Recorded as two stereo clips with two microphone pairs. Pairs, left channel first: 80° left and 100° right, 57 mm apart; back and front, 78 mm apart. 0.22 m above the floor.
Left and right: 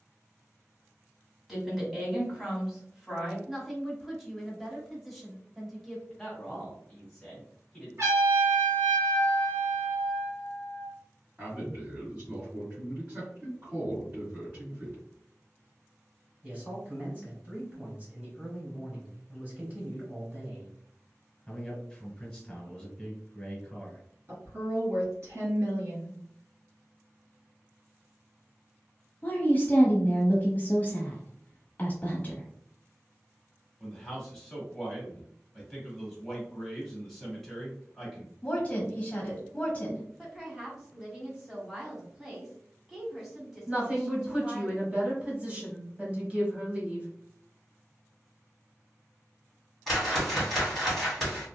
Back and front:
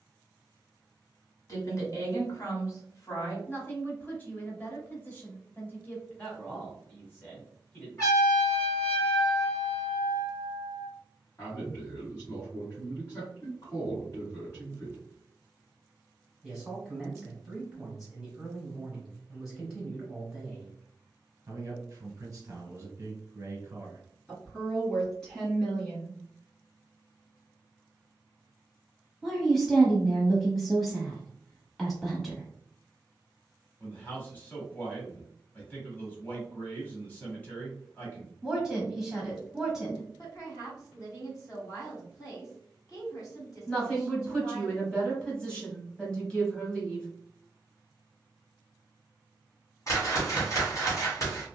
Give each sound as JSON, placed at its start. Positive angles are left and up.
{"t": 1.5, "sound": "a woman speaking", "azimuth_deg": 175, "distance_m": 1.4}
{"t": 3.5, "sound": "a woman speaking", "azimuth_deg": 170, "distance_m": 1.0}
{"t": 6.1, "sound": "a man speaking", "azimuth_deg": 150, "distance_m": 1.5}
{"t": 8.0, "sound": "a trumpet", "azimuth_deg": -135, "distance_m": 2.0}
{"t": 11.4, "sound": "a man speaking", "azimuth_deg": -140, "distance_m": 1.9}
{"t": 16.4, "sound": "a man speaking", "azimuth_deg": -85, "distance_m": 1.6}
{"t": 21.5, "sound": "a man speaking", "azimuth_deg": -10, "distance_m": 1.4}
{"t": 24.3, "sound": "a woman speaking", "azimuth_deg": -105, "distance_m": 1.9}
{"t": 29.2, "sound": "a woman speaking", "azimuth_deg": 90, "distance_m": 1.0}
{"t": 33.8, "sound": "a man speaking", "azimuth_deg": 155, "distance_m": 1.3}
{"t": 38.4, "sound": "a woman speaking", "azimuth_deg": 70, "distance_m": 1.1}
{"t": 40.2, "sound": "a woman speaking", "azimuth_deg": 175, "distance_m": 1.6}
{"t": 43.7, "sound": "a woman speaking", "azimuth_deg": -120, "distance_m": 1.3}
{"t": 49.9, "sound": "a whoosh", "azimuth_deg": 165, "distance_m": 1.7}